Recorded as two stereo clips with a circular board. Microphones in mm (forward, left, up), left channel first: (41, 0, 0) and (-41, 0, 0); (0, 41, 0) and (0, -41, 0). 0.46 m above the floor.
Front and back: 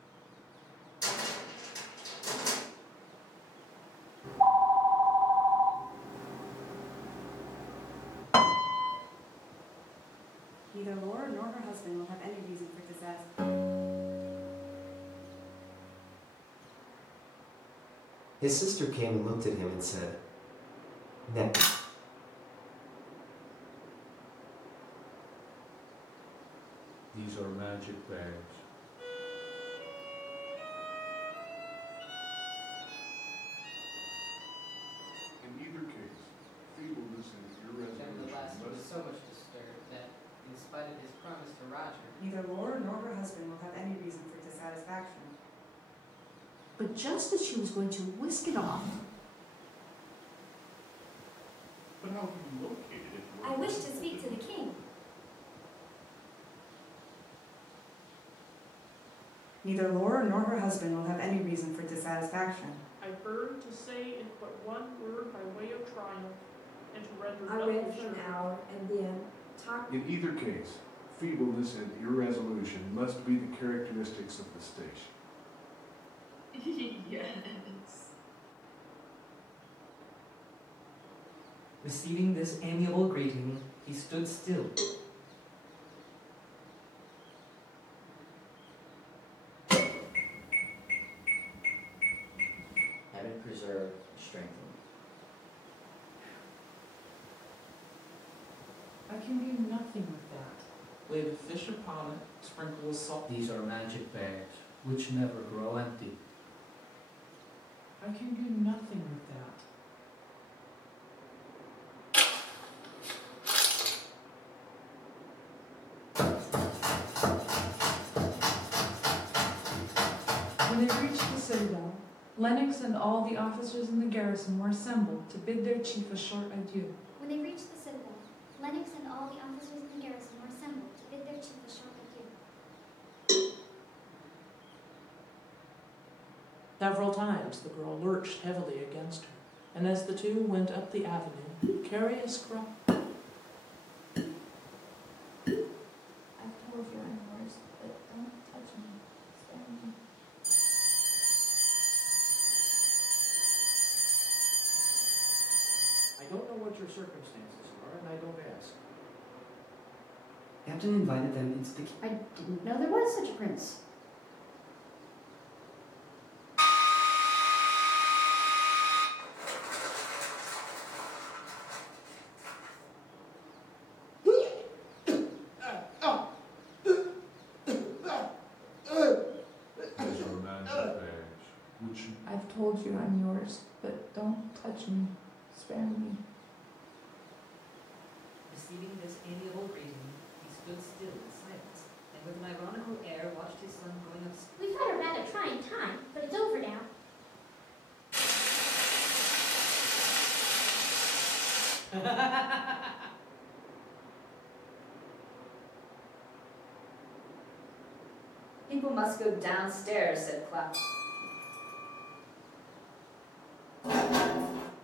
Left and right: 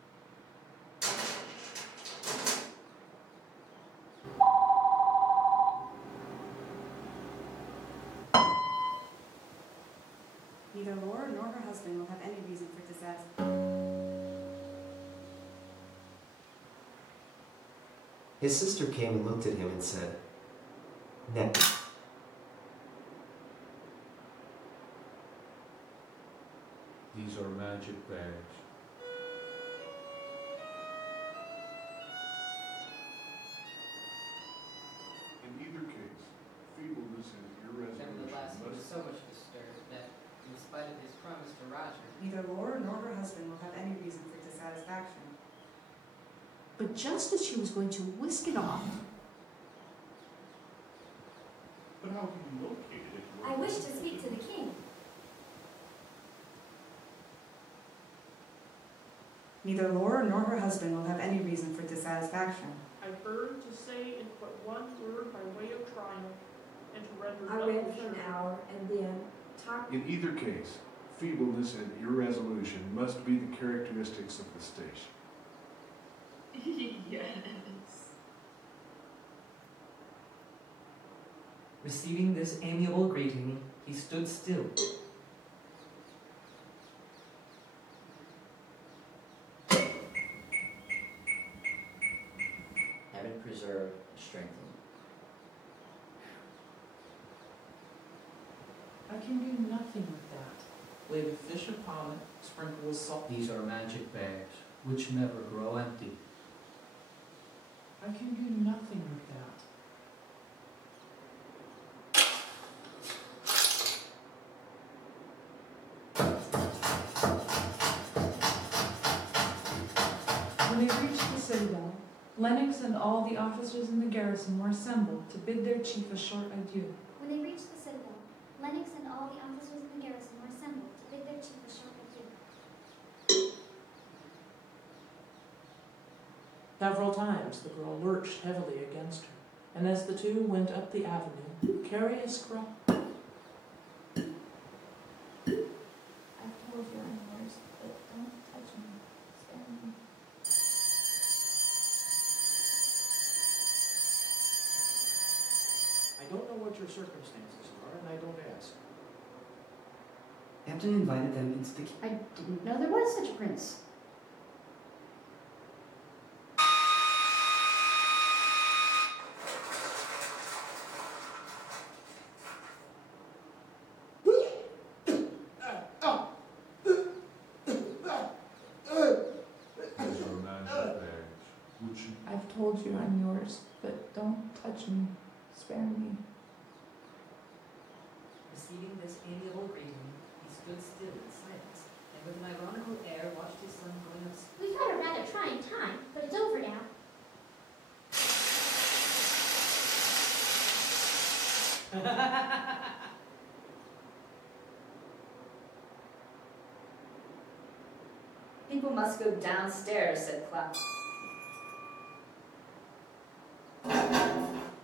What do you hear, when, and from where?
1.0 s a cupboard door: 10° right, 1.1 m
4.2 s a phone ringing: 170° left, 0.6 m
8.3 s a piano: 50° left, 0.7 m
10.7 s a woman speaking: 170° right, 0.7 m
13.4 s a guitar: 170° right, 1.0 m
18.4 s a man speaking: 165° right, 1.0 m
21.5 s a camera shutter: 40° left, 0.6 m
27.1 s a man speaking: 150° right, 1.0 m
29.0 s a violin: 85° left, 1.1 m
35.4 s a man speaking: 60° right, 1.2 m
37.9 s a man speaking: 20° left, 1.5 m
42.2 s a woman speaking: straight ahead, 1.8 m
46.8 s a woman speaking: 170° right, 0.7 m
48.4 s a drawer: 15° left, 0.8 m
52.0 s a man speaking: 50° left, 1.2 m
53.4 s a woman speaking: 85° left, 1.7 m
59.6 s a woman speaking: 25° left, 0.8 m
63.0 s a woman speaking: 60° left, 0.9 m
67.5 s a woman speaking: 20° left, 1.5 m
69.9 s a man speaking: 10° left, 1.7 m
76.5 s a woman speaking: 70° right, 1.0 m
81.8 s a man speaking: 30° left, 1.4 m
84.8 s a cowbell: 80° left, 0.5 m
89.7 s an alarm: 55° left, 2 m
93.1 s a man speaking: 5° left, 0.9 m
96.2 s whispering: 50° left, 0.7 m
99.1 s a woman speaking: 150° left, 1.2 m
101.1 s a woman speaking: 80° right, 1.5 m
103.3 s a man speaking: straight ahead, 1.3 m
108.0 s a woman speaking: 35° left, 1.1 m
112.1 s a zipper: 60° right, 0.6 m
116.2 s chopping: 10° right, 1.6 m
120.7 s a woman speaking: 60° left, 1.0 m
127.2 s a woman speaking: 95° right, 1.0 m
133.3 s a cowbell: 140° left, 0.7 m
136.8 s a woman speaking: 100° right, 0.8 m
141.6 s a pop: 70° right, 1.2 m
146.4 s a woman speaking: 25° left, 1.3 m
150.4 s a bell: 20° left, 1.6 m
156.2 s a man speaking: 170° left, 0.7 m
160.7 s a man speaking: 25° right, 1.2 m
162.0 s a woman speaking: 25° left, 0.9 m
166.6 s a drill: 40° left, 1.5 m
169.2 s crushing: 45° right, 1.2 m
174.2 s a shout: 65° left, 0.8 m
180.0 s a man speaking: 80° right, 1.1 m
182.2 s a woman speaking: 140° right, 0.8 m
188.5 s a man speaking: 115° left, 1.3 m
194.6 s a woman speaking: 65° left, 1.5 m
198.1 s frying: 55° left, 0.8 m
201.9 s laughter: 95° left, 1.4 m
208.7 s a woman speaking: 130° right, 1.3 m
210.7 s a bell: 20° right, 1.5 m
213.8 s a sliding door: 10° right, 0.8 m